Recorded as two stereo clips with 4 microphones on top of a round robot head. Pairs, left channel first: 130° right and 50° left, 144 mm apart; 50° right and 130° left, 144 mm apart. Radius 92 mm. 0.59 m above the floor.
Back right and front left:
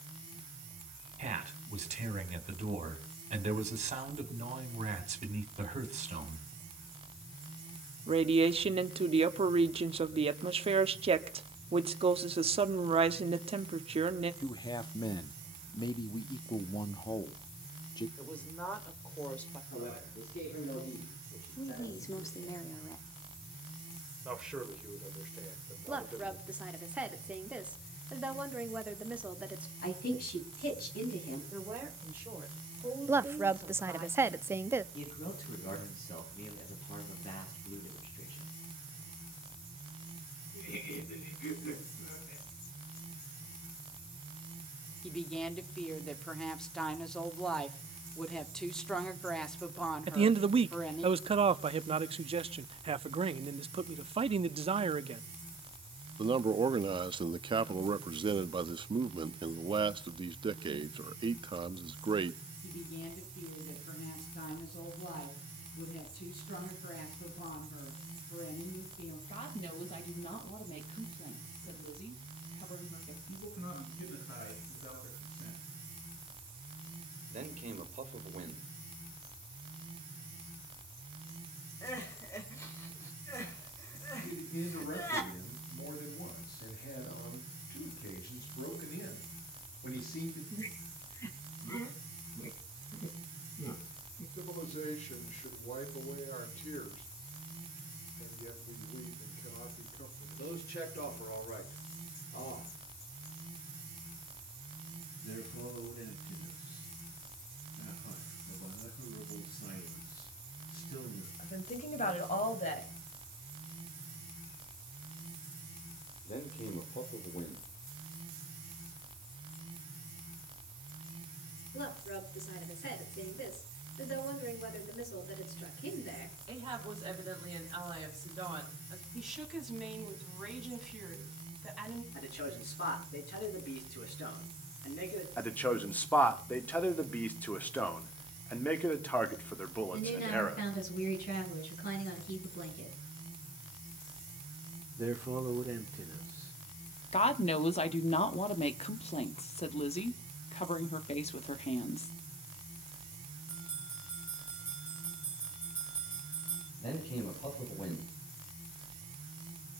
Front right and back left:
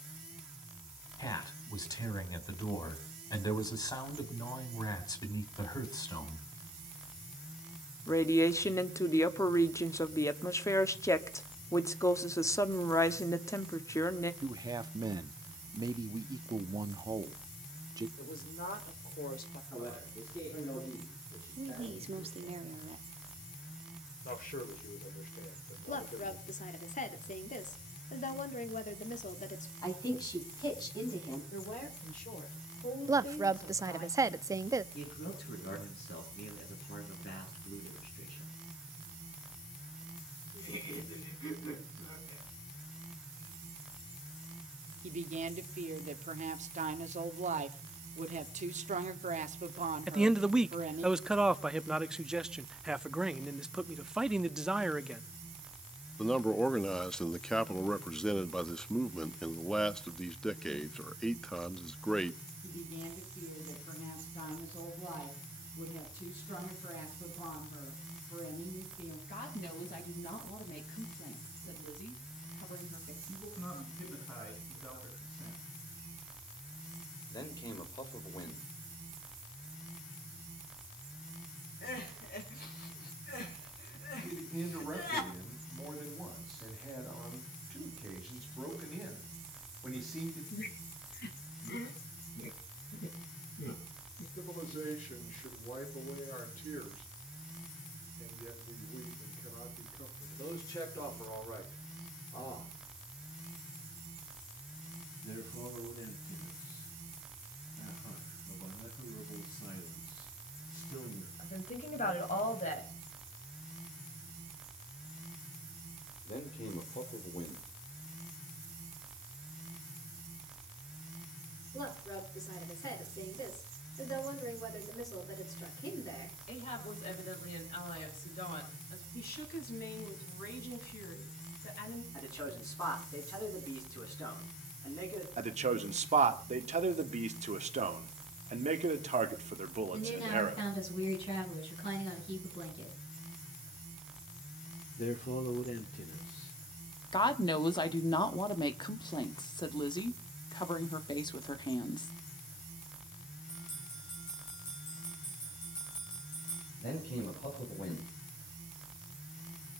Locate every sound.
1.2 s a man speaking: 10° left, 3 m
8.1 s a woman speaking: 15° left, 1.1 m
14.4 s a man speaking: straight behind, 0.8 m
18.2 s a woman speaking: 50° right, 2.5 m
19.7 s a man speaking: 115° right, 8.5 m
21.6 s a woman speaking: 165° left, 1.4 m
24.2 s a man speaking: 35° right, 3 m
25.9 s a woman speaking: 30° right, 1.5 m
29.8 s a woman speaking: 115° right, 5.5 m
31.5 s a woman speaking: 25° right, 2.5 m
33.1 s a woman speaking: 100° left, 0.7 m
34.9 s a man speaking: 70° right, 7.5 m
40.5 s laughter: 110° right, 7 m
45.0 s a woman speaking: 145° left, 1.5 m
50.1 s a man speaking: 50° left, 0.7 m
56.2 s a man speaking: 35° left, 0.7 m
62.6 s a woman speaking: 105° right, 8 m
69.3 s a woman speaking: 75° right, 9 m
73.2 s a man speaking: 130° right, 6.5 m
77.3 s a man speaking: 10° left, 2.5 m
81.8 s crying: 55° right, 3.5 m
84.2 s a man speaking: 140° right, 3.5 m
90.5 s a squeak: 60° right, 3 m
94.3 s a man speaking: 85° right, 9 m
100.4 s a man speaking: 115° right, 10 m
105.2 s a man speaking: 110° right, 4.5 m
111.4 s a woman speaking: 90° right, 3.5 m
116.2 s a man speaking: 90° right, 1.9 m
121.7 s a woman speaking: 115° right, 9.5 m
126.5 s a woman speaking: 15° right, 6 m
129.1 s a woman speaking: 40° right, 5.5 m
132.1 s a man speaking: 120° right, 7 m
135.4 s a man speaking: 155° left, 1.7 m
139.9 s a woman speaking: 105° right, 8 m
145.0 s a man speaking: 20° right, 1.4 m
147.1 s a woman speaking: 100° right, 1.2 m
153.5 s a bell: 50° right, 4 m
156.8 s a man speaking: 75° right, 5 m